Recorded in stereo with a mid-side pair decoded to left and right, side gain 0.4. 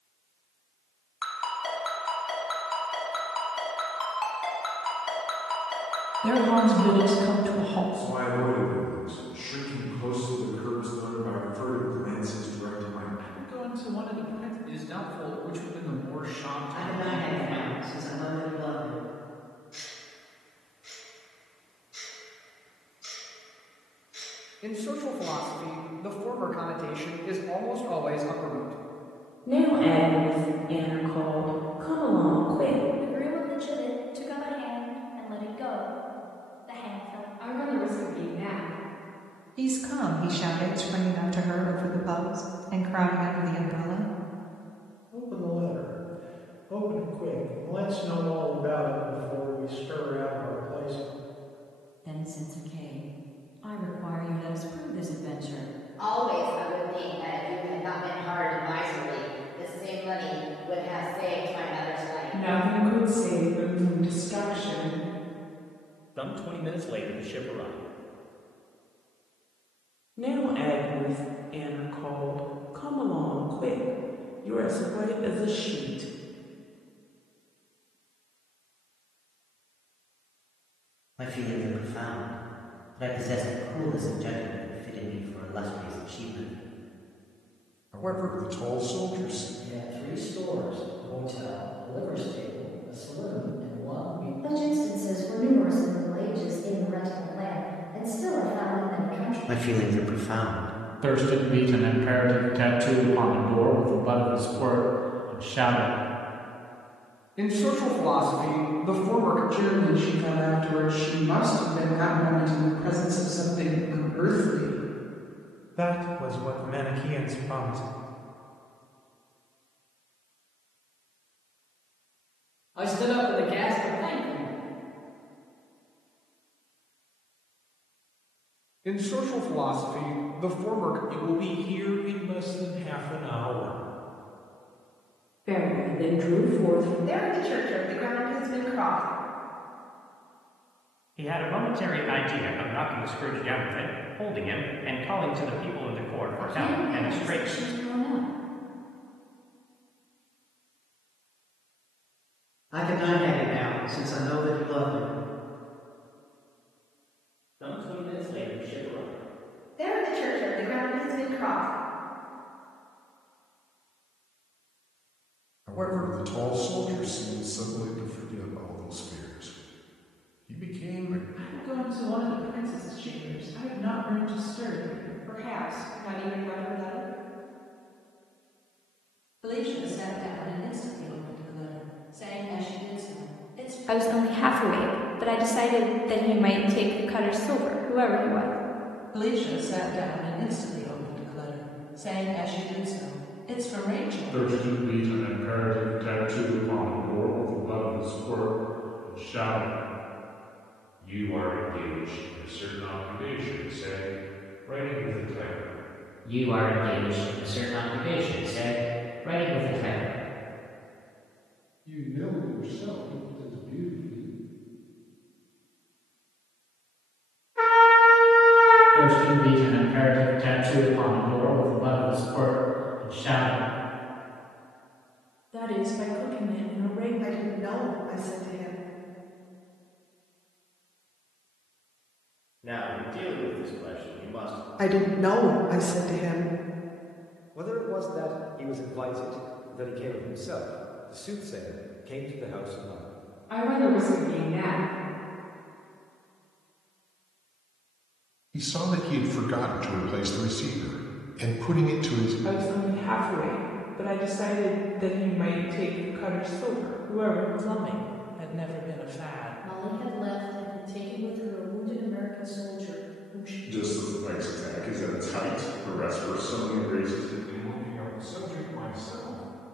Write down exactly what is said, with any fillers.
Thereupon buildings come to a halt. So I avoided buildings, shrinking close to the curbstone by averted glances directed my back. Going to one of the points, it is doubtful which would have been the more shocked. I have not had found since I learned to love it. In social philosophy, the former connotation is almost always uppermost. Now Agnes, Anna called, come along quick. The groom of the gibbet took up my hand and let it go. The hand fell. I run the risk of being mad. He's come, he shouted, springing up to her over the bubs and crowding under the umbrella. Open the letter. Open it quick. Let's know all about it before we stir out of our place. Then Censor K. I require you let us prove this adventure. Always I would think that if you had not been hard and miserly, the same money would have saved my mother's life. Nothing could save but from destruction. Some twenty minutes later, the ship arrived. Now, Agnes, Anna called, come along quick. You're as white as a sheet. My feelings are profound. But I possess the coolness of judgment that fitted me for illustrious achievement. However, the tall soldiers had three stores, a hotel, a livery stable, a saloon, and one meat. Such instances were numerous in the Middle Ages in the Retinal land, and still are found in many countries. My feelings are profound. Thurston beat an imperative tattoo upon the door with the butt of his quirt and shouted. In social philosophy, the former German she thought afterwards she must have been that moment in the presence of something unearthly. That was what the Manichaeans promised. I stood up with a gasp of thankfulness. In social philosophy, the former it will be here in less than half an hour. Very then drew forth. There in the churchyard, the ground has been crossed. He had a momentary idea of knocking Scrooge down with it, holding him, and calling to the people in the court for help and a straight. I can not have it now, since I know that you love me. Some twenty minutes later, the ship arrived. There in the churchyard, the ground has been crossed. However, the tall soldier seemed suddenly to forget all those fears. He became a... I have gone to one of the princess's chambers. I have not room to stir. Perhaps not even read her letter. Felicia sat down and instantly opened her letter, saying as she did so, it's... I was only half awake, but I decided that he might take the cutter's silver, whoever he was. Felicia sat down and instantly opened her letter, saying as she did so, it's from Rachel. Thurston beat an imperative tattoo upon the door with the butt of his quirt and shouted. You are engaged in a certain occupation, said, writing with a typewriter. You are engaged in a certain occupation, said, writing with a typewriter. You know yourself as beauty. Thurston beat an imperative tattoo upon the door with the butt of his quirt. Shouted. That is by cooking it in a ring. I didn't know, I said to him. Now, in dealing with this question, you must... I didn't know, I said to him. Whether it was that he was invited, or that he came of himself, the soothsayer came to the house alone. I run the risk of being mad. He saw that he had forgotten to replace the receiver. And putting it to his... I was only half awake, but I decided that he might take the cutter's silver. Whoever plumbing had never been a fad. Molly had left and had taken with her a wounded American soldier, whom she... Just as the Pike's attack is at its height, the rest were suddenly raised to the subject myself.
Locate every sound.
1.2 s a ringtone: 25° left, 1.1 m
6.2 s a woman speaking: 5° right, 0.6 m
7.9 s a man speaking: 65° left, 1.1 m
13.2 s a woman speaking: 50° left, 0.8 m
14.7 s a man speaking: 20° left, 0.9 m
16.7 s a man speaking: 65° left, 1.3 m
19.7 s ticking: 45° left, 2.0 m
24.6 s a man speaking: 10° left, 0.6 m
29.5 s a woman speaking: 30° left, 0.7 m
33.0 s a woman speaking: 65° left, 0.7 m
37.4 s a woman speaking: 50° left, 1.9 m
39.6 s a woman speaking: 55° right, 0.6 m
45.1 s a man speaking: 45° left, 1.0 m
52.0 s a woman speaking: 15° left, 0.8 m
56.0 s a woman speaking: 50° left, 0.9 m
62.3 s a woman speaking: 45° left, 1.6 m
66.2 s a man speaking: 15° left, 0.6 m
70.2 s a woman speaking: 35° left, 0.6 m
81.2 s a man speaking: 40° left, 1.2 m
87.9 s a man speaking: 10° left, 0.6 m
89.6 s a man speaking: 60° left, 1.6 m
94.4 s a woman speaking: 50° left, 1.7 m
99.5 s a man speaking: 30° left, 0.5 m
101.0 s a man speaking: 55° right, 0.6 m
107.4 s a man speaking: 25° left, 1.0 m
109.5 s a woman speaking: 65° left, 1.1 m
115.8 s a man speaking: 15° left, 0.6 m
122.8 s a man speaking: 50° left, 1.1 m
128.8 s a man speaking: 15° left, 0.6 m
131.1 s a man speaking: 35° left, 0.7 m
135.5 s a woman speaking: 50° left, 0.9 m
137.1 s a woman speaking: 30° left, 0.9 m
141.2 s a man speaking: 10° left, 0.7 m
146.4 s a woman speaking: 25° left, 1.0 m
152.7 s a man speaking: 30° left, 1.3 m
157.6 s a man speaking: 60° left, 1.0 m
159.8 s a woman speaking: 50° left, 1.8 m
165.7 s a man speaking: 25° left, 0.8 m
171.4 s a woman speaking: 30° left, 1.3 m
175.3 s a woman speaking: 40° left, 1.7 m
179.4 s a woman speaking: 65° left, 1.2 m
183.9 s a woman speaking: 40° left, 0.6 m
189.1 s a woman speaking: 30° left, 0.9 m
194.3 s a man speaking: 40° left, 1.9 m
201.0 s a man speaking: 45° left, 1.1 m
206.2 s a man speaking: 25° left, 1.1 m
211.8 s a man speaking: 65° left, 1.9 m
217.6 s a trumpet: 45° left, 0.8 m
218.9 s a man speaking: 50° left, 2.0 m
225.5 s a woman speaking: 35° left, 0.8 m
227.2 s a woman speaking: 55° left, 1.4 m
232.6 s a man speaking: 35° left, 0.8 m
234.8 s a woman speaking: 25° left, 0.6 m
237.6 s a man speaking: 35° left, 0.6 m
243.5 s a woman speaking: 60° left, 1.1 m
248.5 s a man speaking: 10° right, 0.6 m
252.4 s a woman speaking: 25° left, 0.6 m
257.6 s a woman speaking: 15° left, 0.7 m
259.6 s a woman speaking: 40° left, 0.8 m
263.7 s a man speaking: 35° left, 1.8 m
267.5 s a man speaking: 60° left, 1.5 m